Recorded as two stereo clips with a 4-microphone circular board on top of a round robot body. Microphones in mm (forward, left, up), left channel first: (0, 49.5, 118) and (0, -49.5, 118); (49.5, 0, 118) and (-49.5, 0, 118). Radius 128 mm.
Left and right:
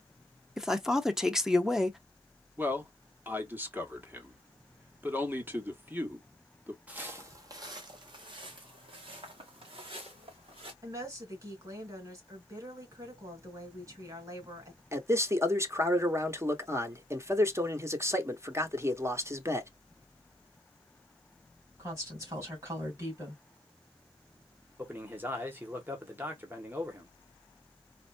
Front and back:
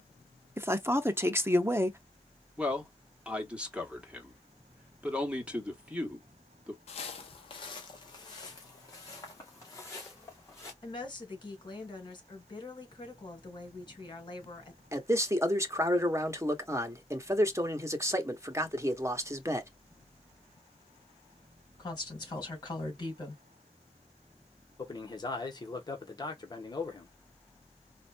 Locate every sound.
0.6 s a man speaking: 170° right, 0.9 m
2.6 s a man speaking: 120° right, 1.5 m
6.9 s footsteps: 15° right, 0.7 m; by 10.7 s 60° right, 3 m
10.8 s a woman speaking: 35° right, 3 m
14.9 s a man speaking: 135° right, 1.2 m
21.8 s a woman speaking: 40° right, 3 m
24.8 s a man speaking: 25° right, 1.3 m